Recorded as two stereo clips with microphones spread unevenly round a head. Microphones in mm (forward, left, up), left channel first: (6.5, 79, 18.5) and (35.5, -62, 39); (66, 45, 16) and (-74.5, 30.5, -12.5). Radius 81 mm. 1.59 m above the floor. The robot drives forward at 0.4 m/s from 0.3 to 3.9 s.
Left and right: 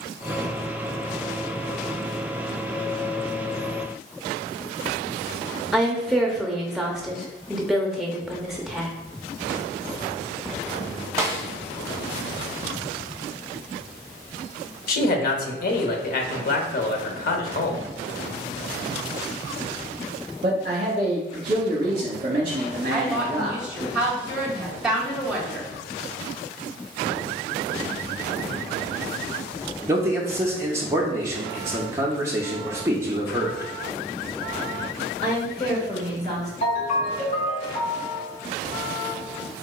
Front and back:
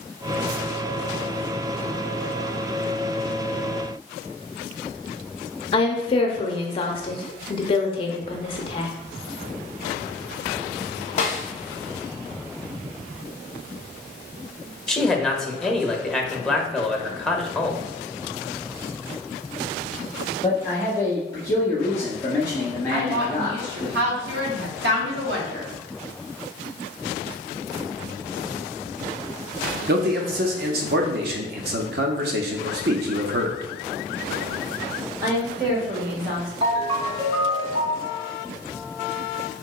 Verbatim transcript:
I am fearfully exhausted and debilitated by this attack. She had not seen any like the acting blackfellow at her cottage home. But I have a peculiar reason for mentioning the man in the box. I want you how here and have found it a wonder. Note the emphasis and subordination in some conversation or speech you have heard. I am fearfully exhausted.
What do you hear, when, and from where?
5.7 s a woman speaking: straight ahead, 0.6 m
11.2 s a snare drum: 15° right, 0.8 m
14.9 s a man speaking: 95° left, 0.7 m
20.4 s a man speaking: 70° right, 0.6 m
22.9 s a woman speaking: 160° right, 0.9 m
29.9 s a man speaking: 145° right, 0.5 m
35.2 s a woman speaking: 175° left, 1.5 m
36.6 s a ringtone: 135° left, 1.1 m